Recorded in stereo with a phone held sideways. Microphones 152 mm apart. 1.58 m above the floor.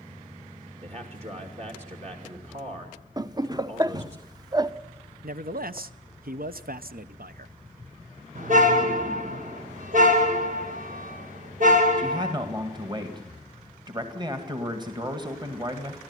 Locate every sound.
0.8 s a man speaking: 45° right (ahead or behind), 2.5 m
3.2 s laughter: 25° right (ahead or behind), 0.7 m
5.2 s a man speaking: 75° right (ahead or behind), 0.8 m
8.3 s a car horn: 65° right (ahead or behind), 4.5 m
12.0 s a man speaking: 30° right (ahead or behind), 2 m